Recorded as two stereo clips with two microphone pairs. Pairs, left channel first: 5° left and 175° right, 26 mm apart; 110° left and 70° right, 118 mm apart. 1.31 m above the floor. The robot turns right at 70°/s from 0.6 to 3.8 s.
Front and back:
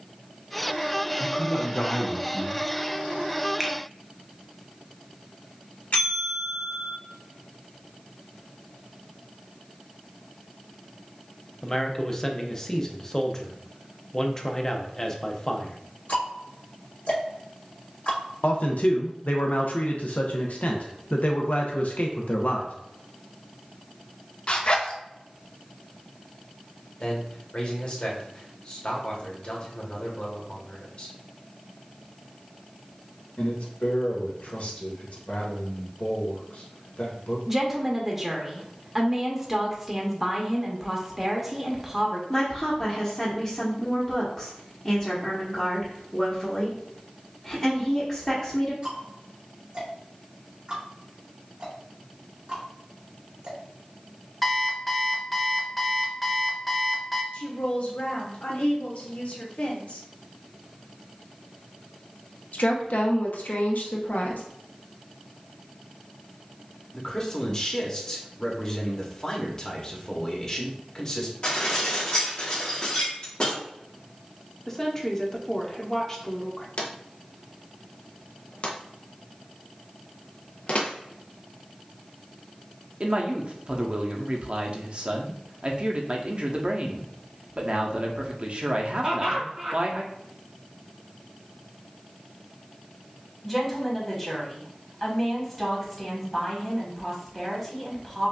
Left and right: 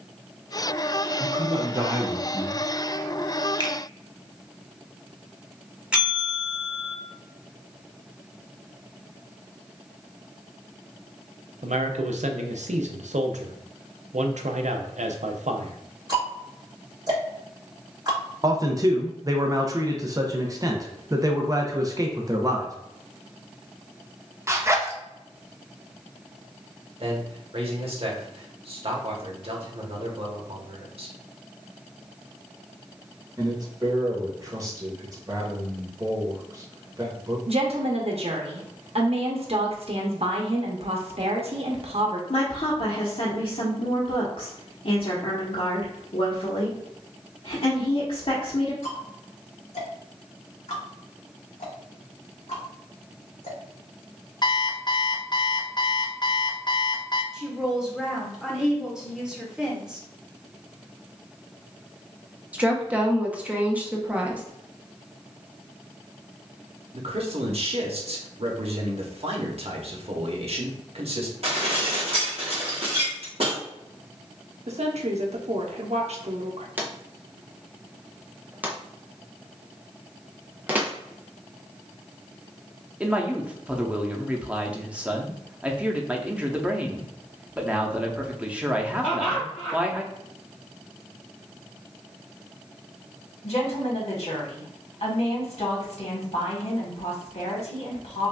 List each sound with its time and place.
1.2 s a man speaking: 55° right, 0.6 m; by 2.7 s 45° left, 0.6 m
3.6 s a finger snap: 100° right, 0.6 m; by 3.7 s 90° right, 0.6 m
5.9 s a bell: 15° left, 1.2 m
11.6 s a man speaking: 65° right, 0.6 m
16.1 s ticking: 20° right, 2 m
18.4 s a man speaking: 10° right, 0.6 m
24.5 s a zipper: 10° right, 0.6 m
27.0 s a man speaking: 40° right, 1.2 m
33.4 s a man speaking: 10° right, 1.2 m
37.5 s a woman speaking: 95° right, 0.7 m
42.3 s a woman speaking: 85° left, 1.0 m
48.8 s ticking: 135° left, 2 m
54.4 s an alarm clock: 90° left, 0.5 m
57.3 s a woman speaking: 15° left, 1.0 m
62.5 s a woman speaking: 10° left, 0.8 m
66.9 s a man speaking: 55° right, 1.0 m
71.4 s dishes clattering: 35° right, 1.5 m
74.7 s a woman speaking: 65° right, 0.9 m
76.8 s a drawer: 5° left, 0.7 m
83.0 s a man speaking: 145° right, 0.7 m
89.0 s laughter: 120° left, 2 m
93.4 s a woman speaking: 90° left, 1.4 m